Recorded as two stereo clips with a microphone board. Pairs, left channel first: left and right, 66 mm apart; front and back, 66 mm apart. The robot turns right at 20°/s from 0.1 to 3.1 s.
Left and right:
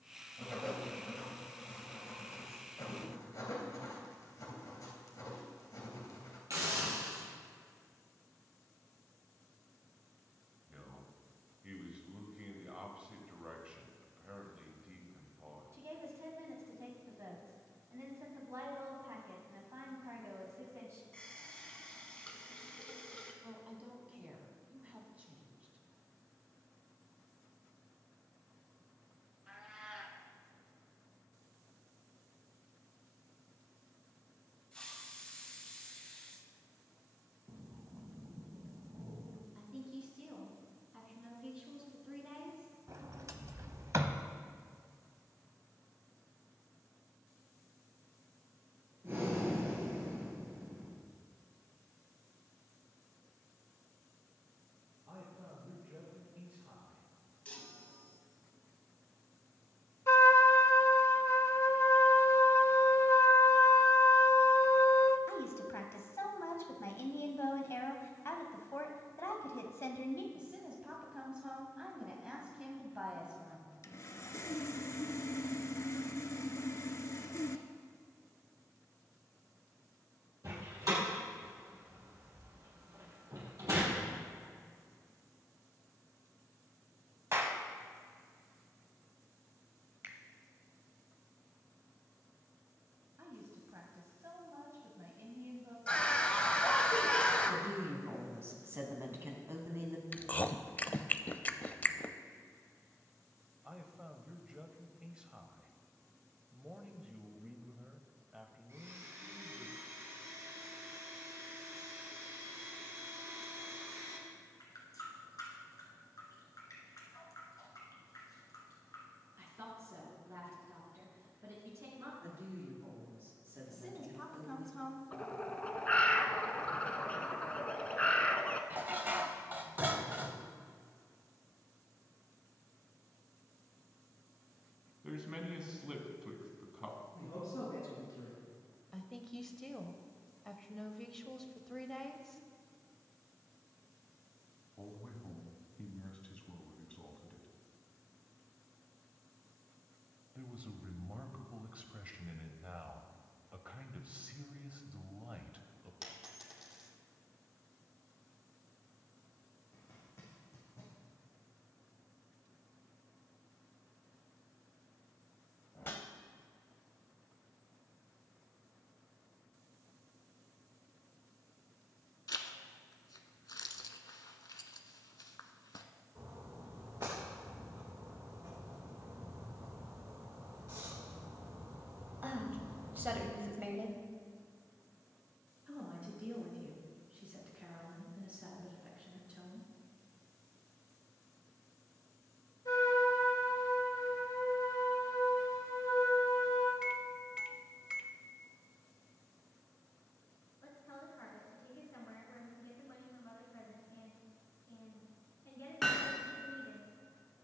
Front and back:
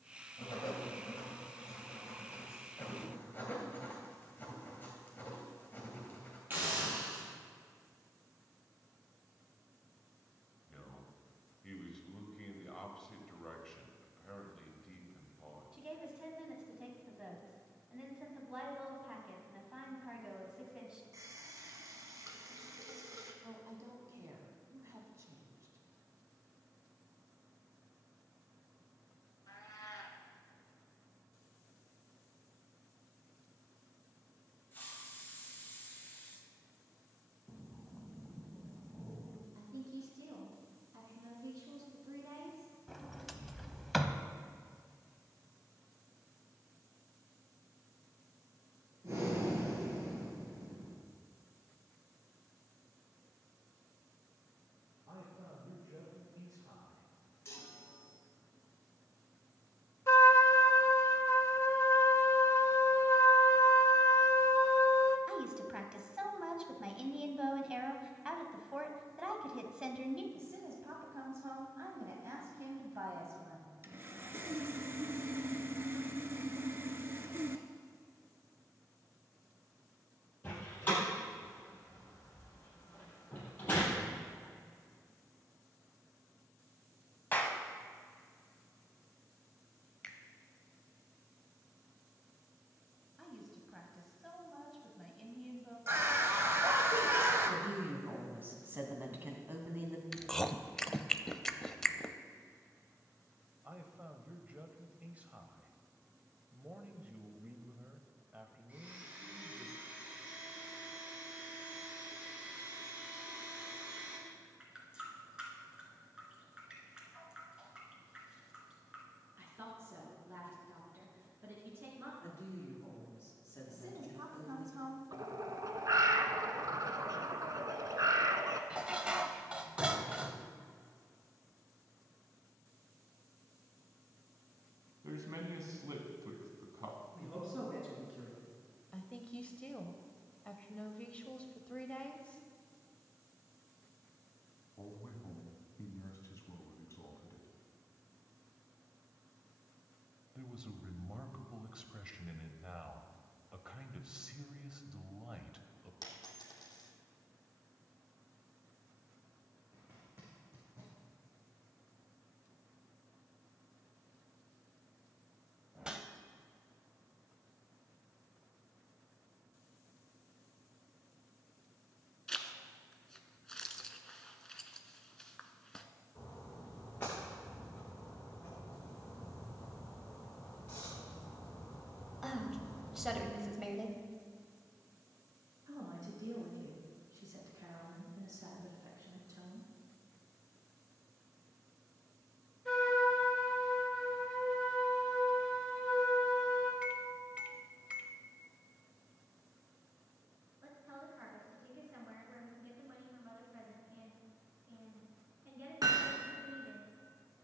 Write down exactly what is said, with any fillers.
No, he was looking in the opposite direction, apparently deep in thought. She gave us ten minutes to take to the boat, and then sent a blighted old packet and a fine cargo of six-inch... Oh, I don't care. You have changed. I think you still have no victuals for three days? I have found your judgment is high. I used to practice so much with my Indian bow and arrow out at the fort that I could hit center near... As soon as Papa comes home, I'm going to ask him to buy us one. I used to practice so much with my Indian bow... The Healing Holes, said the mendicant, opening the... I have found your judgment ace high. Mornings you will read with her, afternoons she will visit. I thought so, laughed the doctor. But if you take my... Adieu, you Holmes, said the mendicant. As soon as Papa comes home... There's many a slip twixt the cup. We hope so, answered the curate. I think you still, after no victuals for three days? All the way home, he nursed his woe and exalted it. There was a remarkable expression in it now, a kind of serious delight. Of shuddered Missus Meredith. How am I to deal with you? She said to Caroline in a sad but affectionate tone. Let's tell the Carters to take us somewhere where we can get the money for Mother's present and and and get it as soon as we need it.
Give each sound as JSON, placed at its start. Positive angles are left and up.
{"t": 0.4, "sound": "writing", "azimuth_deg": 10, "distance_m": 3.0}
{"t": 6.5, "sound": "a hiss", "azimuth_deg": -120, "distance_m": 4.0}
{"t": 10.7, "sound": "a man speaking", "azimuth_deg": -65, "distance_m": 1.5}
{"t": 15.7, "sound": "a woman speaking", "azimuth_deg": -105, "distance_m": 2.5}
{"t": 21.1, "sound": "a running tap", "azimuth_deg": 160, "distance_m": 1.4}
{"t": 23.4, "sound": "a woman speaking", "azimuth_deg": -150, "distance_m": 2.5}
{"t": 29.5, "sound": "a cat meowing", "azimuth_deg": -15, "distance_m": 2.0}
{"t": 34.7, "sound": "a hiss", "azimuth_deg": 25, "distance_m": 1.4}
{"t": 37.5, "sound": "breathing", "azimuth_deg": -85, "distance_m": 1.1}
{"t": 39.5, "sound": "a woman speaking", "azimuth_deg": -160, "distance_m": 3.5}
{"t": 42.9, "sound": "a sliding door", "azimuth_deg": -90, "distance_m": 0.8}
{"t": 49.0, "sound": "breathing", "azimuth_deg": -135, "distance_m": 4.5}
{"t": 55.0, "sound": "a man speaking", "azimuth_deg": -150, "distance_m": 5.0}
{"t": 57.5, "sound": "a chime", "azimuth_deg": 30, "distance_m": 1.4}
{"t": 60.1, "sound": "a trumpet", "azimuth_deg": 45, "distance_m": 0.6}
{"t": 65.3, "sound": "a woman speaking", "azimuth_deg": 110, "distance_m": 1.3}
{"t": 70.3, "sound": "a woman speaking", "azimuth_deg": -155, "distance_m": 1.6}
{"t": 73.8, "sound": "sawing", "azimuth_deg": 130, "distance_m": 0.7}
{"t": 80.4, "sound": "a door slam", "azimuth_deg": -60, "distance_m": 4.5}
{"t": 87.3, "sound": "a clap", "azimuth_deg": -55, "distance_m": 1.2}
{"t": 90.0, "sound": "a finger snap", "azimuth_deg": -65, "distance_m": 1.2}
{"t": 93.2, "sound": "a woman speaking", "azimuth_deg": -90, "distance_m": 1.6}
{"t": 95.9, "sound": "a scream", "azimuth_deg": 155, "distance_m": 1.3}
{"t": 97.5, "sound": "a woman speaking", "azimuth_deg": -130, "distance_m": 1.9}
{"t": 100.1, "sound": "chewing", "azimuth_deg": 75, "distance_m": 0.5}
{"t": 103.6, "sound": "a man speaking", "azimuth_deg": -145, "distance_m": 1.0}
{"t": 108.7, "sound": "a blender", "azimuth_deg": -120, "distance_m": 3.0}
{"t": 114.6, "sound": "a running tap", "azimuth_deg": 105, "distance_m": 2.5}
{"t": 119.4, "sound": "a woman speaking", "azimuth_deg": -125, "distance_m": 4.0}
{"t": 122.2, "sound": "a woman speaking", "azimuth_deg": -45, "distance_m": 4.5}
{"t": 123.7, "sound": "a woman speaking", "azimuth_deg": 175, "distance_m": 2.5}
{"t": 125.1, "sound": "a bird", "azimuth_deg": 160, "distance_m": 0.8}
{"t": 128.7, "sound": "dishes clattering", "azimuth_deg": -120, "distance_m": 0.8}
{"t": 135.0, "sound": "a man speaking", "azimuth_deg": -165, "distance_m": 1.9}
{"t": 137.2, "sound": "a man speaking", "azimuth_deg": 100, "distance_m": 5.0}
{"t": 138.9, "sound": "a woman speaking", "azimuth_deg": 20, "distance_m": 1.0}
{"t": 144.8, "sound": "a man speaking", "azimuth_deg": 20, "distance_m": 1.5}
{"t": 150.3, "sound": "a man speaking", "azimuth_deg": -120, "distance_m": 1.0}
{"t": 156.0, "sound": "a dropped coin", "azimuth_deg": -10, "distance_m": 2.5}
{"t": 159.7, "sound": "a zipper", "azimuth_deg": 130, "distance_m": 4.5}
{"t": 165.8, "sound": "a whoosh", "azimuth_deg": 115, "distance_m": 0.8}
{"t": 172.3, "sound": "a zipper", "azimuth_deg": 80, "distance_m": 0.8}
{"t": 176.2, "sound": "a splash", "azimuth_deg": -60, "distance_m": 5.0}
{"t": 182.2, "sound": "a woman speaking", "azimuth_deg": -100, "distance_m": 1.4}
{"t": 185.7, "sound": "a woman speaking", "azimuth_deg": -155, "distance_m": 3.5}
{"t": 192.7, "sound": "a trumpet", "azimuth_deg": 85, "distance_m": 4.5}
{"t": 196.8, "sound": "a microwave", "azimuth_deg": -140, "distance_m": 0.8}
{"t": 200.6, "sound": "a woman speaking", "azimuth_deg": 130, "distance_m": 3.5}
{"t": 205.8, "sound": "hammering", "azimuth_deg": 175, "distance_m": 2.0}